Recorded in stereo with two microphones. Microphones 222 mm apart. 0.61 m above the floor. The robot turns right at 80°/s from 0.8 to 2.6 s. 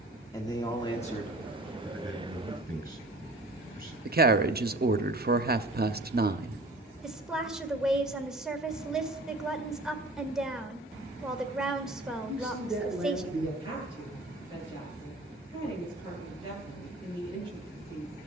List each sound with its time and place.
0.3 s a man speaking: 25° left, 1.6 m; by 1.4 s 70° left, 1.6 m
1.8 s a man speaking: 160° left, 3.5 m; by 4.0 s 135° right, 3.5 m
4.0 s a woman speaking: 45° right (ahead or behind), 0.7 m
7.0 s a woman speaking: 5° right (ahead or behind), 1.8 m
12.2 s a man speaking: 5° right (ahead or behind), 9.5 m
13.6 s a woman speaking: 20° right (ahead or behind), 9.5 m